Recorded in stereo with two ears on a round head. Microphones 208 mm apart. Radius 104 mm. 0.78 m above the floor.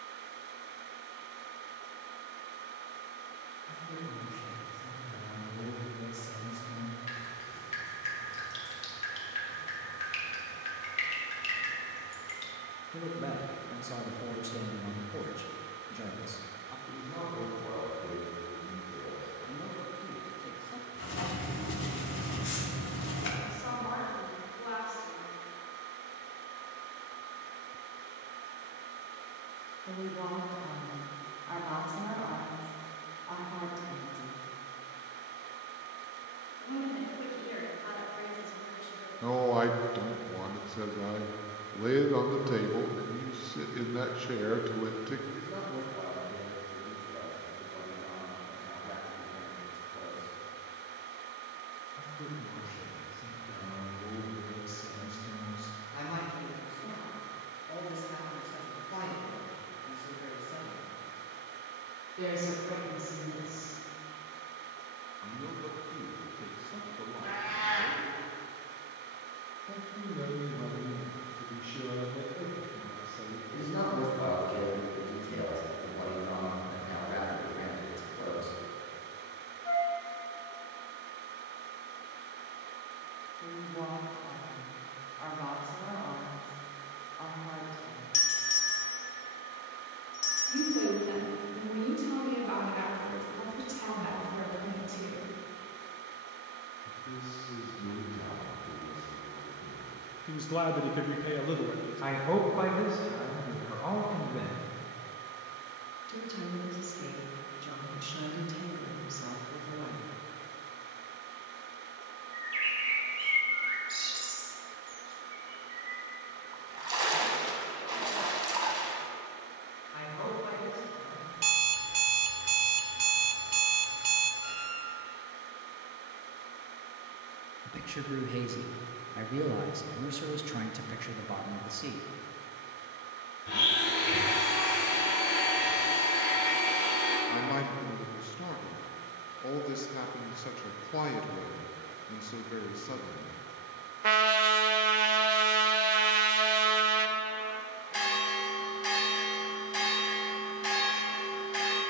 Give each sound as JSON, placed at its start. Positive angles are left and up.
{"t": 3.6, "sound": "a man speaking", "side_deg": -30, "distance_m": 3.0}
{"t": 7.1, "sound": "dripping", "side_deg": 30, "distance_m": 1.3}
{"t": 12.9, "sound": "a man speaking", "side_deg": -10, "distance_m": 0.9}
{"t": 16.9, "sound": "a man speaking", "side_deg": -20, "distance_m": 1.5}
{"t": 19.4, "sound": "a man speaking", "side_deg": 20, "distance_m": 1.0}
{"t": 20.9, "sound": "writing", "side_deg": 50, "distance_m": 1.1}
{"t": 23.4, "sound": "a woman speaking", "side_deg": 65, "distance_m": 2.5}
{"t": 29.9, "sound": "a woman speaking", "side_deg": -15, "distance_m": 1.3}
{"t": 36.6, "sound": "a woman speaking", "side_deg": 60, "distance_m": 1.7}
{"t": 39.2, "sound": "a man speaking", "side_deg": -5, "distance_m": 0.6}
{"t": 45.3, "sound": "a man speaking", "side_deg": -10, "distance_m": 1.8}
{"t": 51.9, "sound": "a man speaking", "side_deg": 25, "distance_m": 1.6}
{"t": 55.9, "sound": "a man speaking", "side_deg": 40, "distance_m": 2.0}
{"t": 62.2, "sound": "a woman speaking", "side_deg": -60, "distance_m": 1.6}
{"t": 65.2, "sound": "a man speaking", "side_deg": -25, "distance_m": 0.9}
{"t": 67.2, "sound": "a cat meowing", "side_deg": -35, "distance_m": 2.5}
{"t": 69.7, "sound": "a man speaking", "side_deg": -10, "distance_m": 0.9}
{"t": 73.5, "sound": "a man speaking", "side_deg": 45, "distance_m": 1.6}
{"t": 79.7, "sound": "a flute", "side_deg": 15, "distance_m": 0.7}
{"t": 83.4, "sound": "a woman speaking", "side_deg": 5, "distance_m": 1.4}
{"t": 88.1, "sound": "a doorbell", "side_deg": 30, "distance_m": 2.5}
{"t": 90.5, "sound": "a woman speaking", "side_deg": -75, "distance_m": 2.0}
{"t": 96.8, "sound": "a man speaking", "side_deg": 75, "distance_m": 1.3}
{"t": 100.3, "sound": "a man speaking", "side_deg": 20, "distance_m": 0.5}
{"t": 102.0, "sound": "a man speaking", "side_deg": 5, "distance_m": 0.7}
{"t": 106.1, "sound": "a woman speaking", "side_deg": -70, "distance_m": 1.4}
{"t": 112.3, "sound": "a bird", "side_deg": -20, "distance_m": 1.1}
{"t": 116.5, "sound": "a splash", "side_deg": -20, "distance_m": 1.0}
{"t": 119.9, "sound": "a man speaking", "side_deg": 65, "distance_m": 2.0}
{"t": 121.3, "sound": "an alarm clock", "side_deg": -70, "distance_m": 0.9}
{"t": 124.4, "sound": "a squeak", "side_deg": -85, "distance_m": 1.7}
{"t": 127.7, "sound": "a man speaking", "side_deg": -40, "distance_m": 0.6}
{"t": 133.5, "sound": "a blender", "side_deg": 45, "distance_m": 2.0}
{"t": 137.3, "sound": "a man speaking", "side_deg": 40, "distance_m": 0.5}
{"t": 144.0, "sound": "a trumpet", "side_deg": -35, "distance_m": 0.5}
{"t": 147.9, "sound": "a bell", "side_deg": 5, "distance_m": 3.0}